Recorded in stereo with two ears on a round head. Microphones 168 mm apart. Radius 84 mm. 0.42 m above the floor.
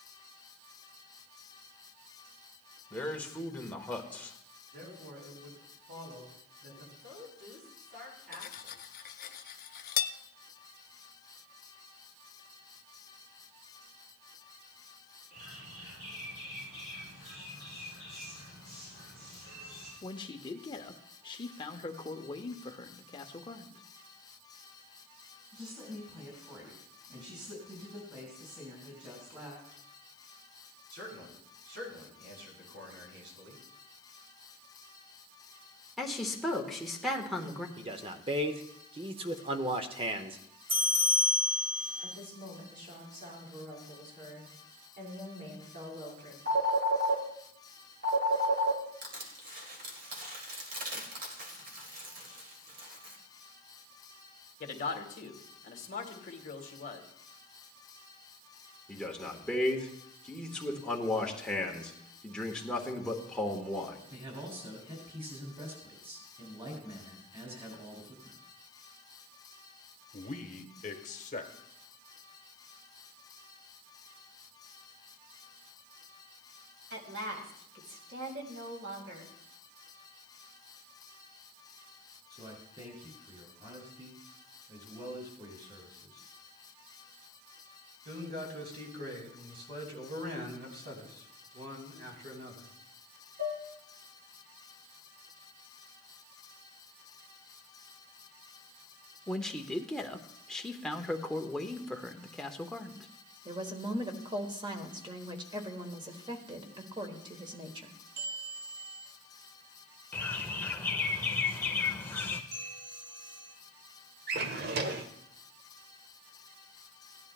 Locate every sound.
2.9 s a man speaking: 10° left (ahead or behind), 1.3 m
4.7 s a man speaking: 60° right (ahead or behind), 6 m
7.0 s a woman speaking: 55° right (ahead or behind), 7 m
8.3 s cutlery clinking: 45° left (ahead or behind), 0.7 m
15.3 s a bird: 50° right (ahead or behind), 8.5 m
20.0 s a man speaking: 25° left (ahead or behind), 0.8 m
25.5 s a woman speaking: 25° right (ahead or behind), 3.5 m
30.9 s a man speaking: 70° right (ahead or behind), 5 m
36.0 s a woman speaking: centre (ahead or behind), 1.3 m
37.8 s a man speaking: 30° right (ahead or behind), 0.8 m
40.7 s a bell: 25° right (ahead or behind), 2.5 m
42.0 s a woman speaking: 45° right (ahead or behind), 6.5 m
46.5 s a phone ringing: 60° right (ahead or behind), 4.5 m
49.0 s crushing: 50° right (ahead or behind), 2 m
54.6 s a man speaking: 40° left (ahead or behind), 1.7 m
58.9 s a man speaking: 5° left (ahead or behind), 1.3 m
64.1 s a man speaking: 35° right (ahead or behind), 6.5 m
70.1 s a man speaking: 40° left (ahead or behind), 1.2 m
76.9 s a woman speaking: 60° right (ahead or behind), 3 m
82.3 s a man speaking: 25° right (ahead or behind), 5.5 m
88.0 s a man speaking: 60° right (ahead or behind), 3.5 m
93.4 s dishes clattering: 45° right (ahead or behind), 3 m
99.3 s a man speaking: centre (ahead or behind), 0.7 m
103.5 s a woman speaking: 25° right (ahead or behind), 1.3 m
108.2 s a bell: 65° right (ahead or behind), 6 m
110.1 s a bird: 10° left (ahead or behind), 0.8 m
112.5 s a bell: 75° right (ahead or behind), 6.5 m
114.3 s a drawer: 55° right (ahead or behind), 0.8 m